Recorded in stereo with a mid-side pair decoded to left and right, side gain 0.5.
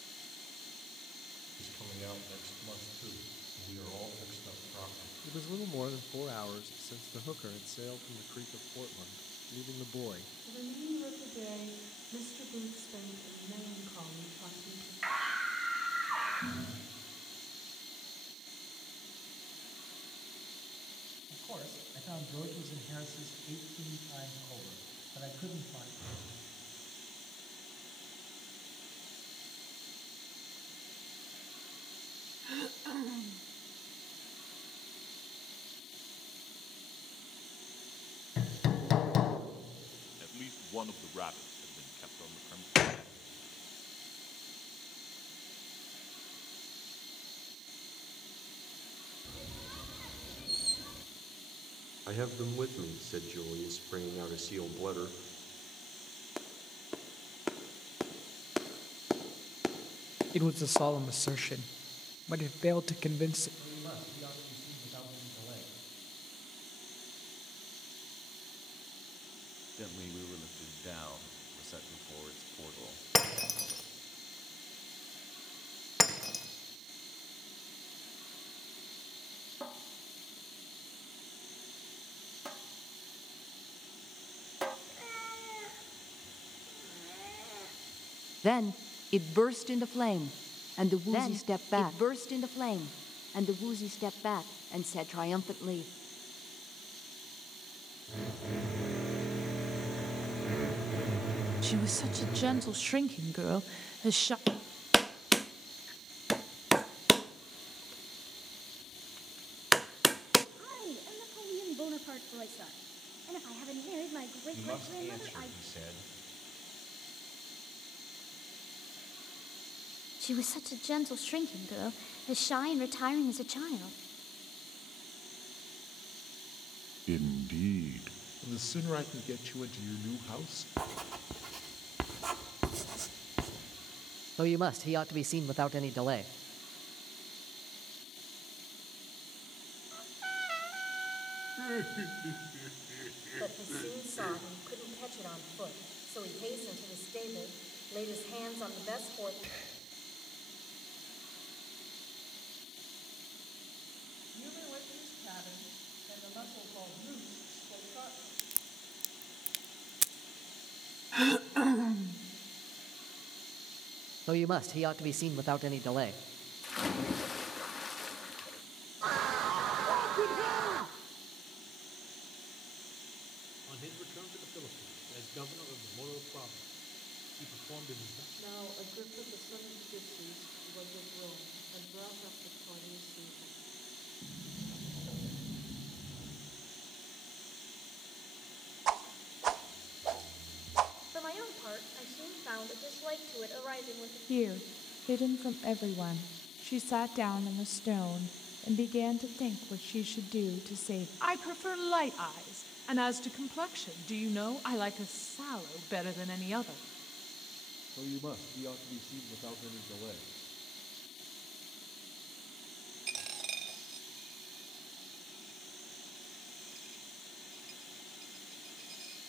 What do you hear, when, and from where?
1.6 s a man speaking: 45° right, 5 m; by 5.1 s 50° right, 9 m
5.2 s a man speaking: 60° left, 1.0 m
10.5 s a woman speaking: 45° right, 6 m
15.0 s a scream: 15° right, 8 m
21.3 s a man speaking: 20° right, 8 m
25.9 s a whoosh: 40° right, 7.5 m
32.4 s throat clearing: 60° right, 1.3 m
38.4 s hammering: 55° left, 2.5 m
40.2 s a man speaking: 45° left, 1.4 m
42.8 s a gunshot: 50° left, 0.6 m
49.2 s a squeak: 15° right, 1.3 m
52.1 s a man speaking: 55° right, 3 m
56.4 s a clap: straight ahead, 2.5 m
60.3 s a man speaking: 10° left, 1.2 m
63.6 s a man speaking: 65° right, 6.5 m
69.8 s a man speaking: 5° right, 3 m
73.2 s breaking glass: 10° left, 4.5 m
79.6 s a cupboard door: 15° right, 1.4 m
84.9 s a cat meowing: 20° right, 3.5 m
88.4 s a woman speaking: 10° left, 0.9 m
91.1 s a woman speaking: 50° left, 1.1 m
98.1 s a drill: 35° right, 8 m
101.6 s a woman speaking: 30° right, 1.1 m
104.5 s hammering: 10° right, 0.5 m
110.6 s a woman speaking: 45° right, 2.5 m
114.5 s a man speaking: 40° right, 5.5 m
120.2 s a woman speaking: 55° left, 1.6 m
127.1 s a man speaking: 70° right, 1.0 m
128.4 s a man speaking: 40° left, 1.9 m
130.8 s writing: 35° right, 2.5 m
134.4 s a man speaking: 55° right, 0.6 m
139.9 s a trumpet: 20° right, 1.4 m
141.6 s laughter: 15° right, 2.5 m
143.4 s a woman speaking: straight ahead, 6 m
149.4 s whispering: 55° right, 5 m
154.3 s a woman speaking: 65° right, 5.5 m
158.4 s a crack: 40° right, 1.2 m
161.1 s throat clearing: 10° right, 1.3 m
164.3 s a man speaking: 70° right, 0.9 m
166.6 s a splash: 30° left, 2 m
169.0 s a scream: 65° right, 1.0 m
173.7 s a man speaking: 5° left, 3.5 m
178.4 s a woman speaking: 65° right, 5 m
184.2 s a sliding door: 10° right, 7.5 m
188.9 s a whoosh: 55° right, 0.6 m
191.1 s a woman speaking: 5° left, 4.5 m
194.3 s a woman speaking: 50° left, 1.7 m
201.2 s a woman speaking: straight ahead, 1.5 m
208.0 s a man speaking: 10° left, 2 m
213.1 s a dropped coin: 60° right, 2 m